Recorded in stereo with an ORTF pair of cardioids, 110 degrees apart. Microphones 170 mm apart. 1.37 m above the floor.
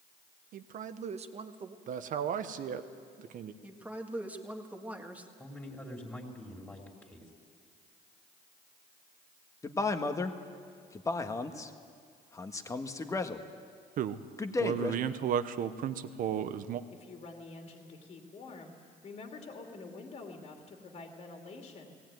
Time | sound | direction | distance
0.5 | a woman speaking | 65° right | 1.0 m
1.9 | a man speaking | 60° right | 1.2 m
3.6 | a woman speaking | 10° right | 1.8 m
5.4 | a man speaking | 5° left | 3.5 m
9.6 | a man speaking | 20° left | 1.4 m
14.0 | a man speaking | 65° right | 1.0 m
16.9 | a woman speaking | 45° left | 2.5 m